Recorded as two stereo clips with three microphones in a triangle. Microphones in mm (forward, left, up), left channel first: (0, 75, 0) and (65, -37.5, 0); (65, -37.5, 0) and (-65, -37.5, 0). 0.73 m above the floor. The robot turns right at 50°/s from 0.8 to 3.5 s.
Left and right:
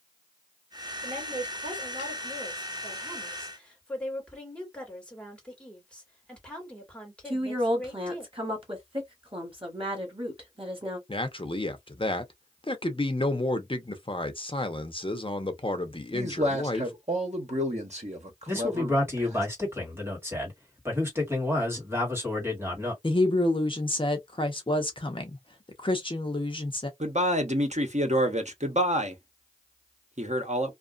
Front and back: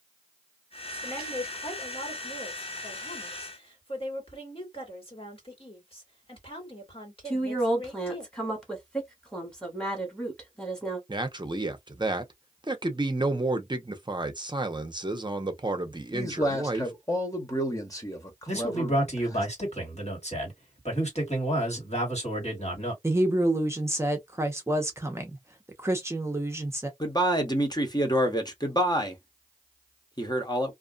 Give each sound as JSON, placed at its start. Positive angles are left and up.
{"t": 1.0, "sound": "a woman speaking", "azimuth_deg": -85, "distance_m": 1.7}
{"t": 7.2, "sound": "a woman speaking", "azimuth_deg": -85, "distance_m": 1.3}
{"t": 11.1, "sound": "a man speaking", "azimuth_deg": 145, "distance_m": 0.6}
{"t": 16.1, "sound": "a man speaking", "azimuth_deg": -60, "distance_m": 0.9}
{"t": 18.5, "sound": "a man speaking", "azimuth_deg": 10, "distance_m": 1.7}
{"t": 23.0, "sound": "a woman speaking", "azimuth_deg": 125, "distance_m": 0.6}
{"t": 27.0, "sound": "a man speaking", "azimuth_deg": -55, "distance_m": 0.8}